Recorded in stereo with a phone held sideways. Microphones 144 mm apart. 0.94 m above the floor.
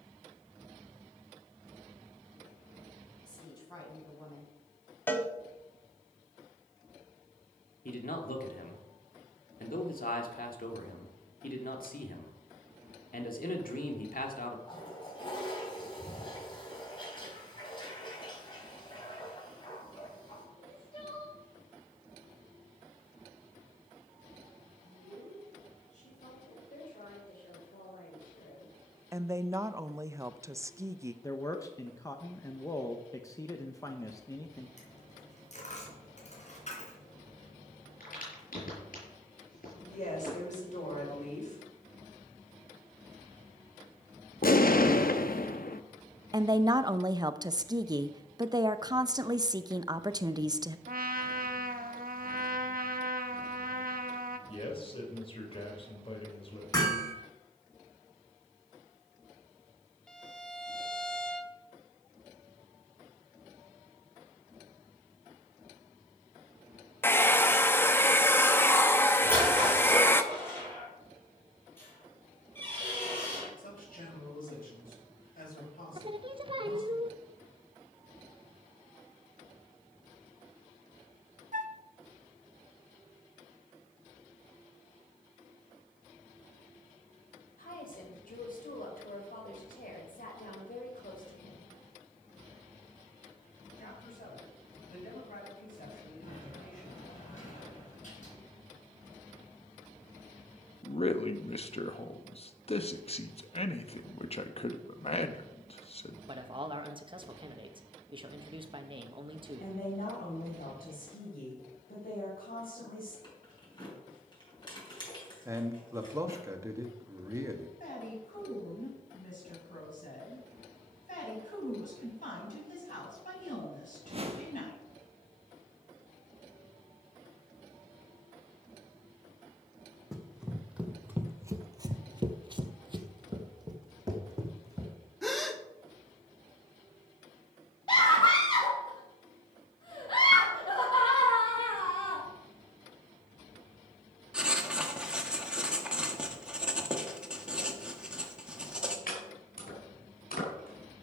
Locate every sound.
3.2 s a woman speaking: 30° left (ahead or behind), 5.5 m
5.1 s a cowbell: 15° left (ahead or behind), 1.0 m
7.8 s a man speaking: 75° left (ahead or behind), 2.0 m
14.7 s a toilet flushing: 35° left (ahead or behind), 3.5 m
20.6 s crying: 35° left (ahead or behind), 4 m
24.7 s a woman speaking: 55° left (ahead or behind), 5.5 m
26.7 s a woman speaking: 75° left (ahead or behind), 3 m
29.1 s a woman speaking: 20° right (ahead or behind), 0.5 m
31.2 s a man speaking: 25° left (ahead or behind), 0.8 m
34.8 s a dropped coin: 50° left (ahead or behind), 3.5 m
38.0 s a crack: 75° left (ahead or behind), 5.5 m
39.8 s a woman speaking: 55° left (ahead or behind), 4.5 m
44.4 s an explosion: 85° left, 0.8 m
46.3 s a woman speaking: 30° right (ahead or behind), 0.6 m
50.9 s a trumpet: 80° right, 1.0 m
54.5 s a man speaking: 40° left (ahead or behind), 3 m
56.7 s hammering: 25° left (ahead or behind), 5.5 m
60.1 s a violin: 5° left (ahead or behind), 0.7 m
67.0 s a hair dryer: 15° left (ahead or behind), 0.8 m
69.2 s a squeak: 15° left (ahead or behind), 6.5 m
73.6 s a man speaking: 75° left (ahead or behind), 5 m
76.0 s singing: 35° right (ahead or behind), 0.5 m
81.5 s a flute: 60° right (ahead or behind), 0.6 m
87.6 s a woman speaking: 75° left (ahead or behind), 4 m
93.8 s a man speaking: 70° left (ahead or behind), 6.5 m
96.2 s a sliding door: 60° left (ahead or behind), 7.5 m
100.8 s a man speaking: 45° left (ahead or behind), 1.1 m
106.3 s a man speaking: 35° right (ahead or behind), 1.2 m
109.6 s a woman speaking: 80° left, 4.5 m
113.2 s keys jangling: 30° left (ahead or behind), 5 m
115.5 s a man speaking: 20° right (ahead or behind), 1.5 m
117.8 s a woman speaking: 60° left (ahead or behind), 7 m
124.0 s a whoosh: 45° right (ahead or behind), 1.2 m
130.1 s running footsteps: 5° right (ahead or behind), 2 m; by 134.9 s 25° right (ahead or behind), 3 m
135.2 s a gasp: centre (ahead or behind), 1.1 m
137.9 s a scream: 35° left (ahead or behind), 1.6 m
144.3 s writing: 5° right (ahead or behind), 1.4 m
149.1 s chopping: 85° left, 5 m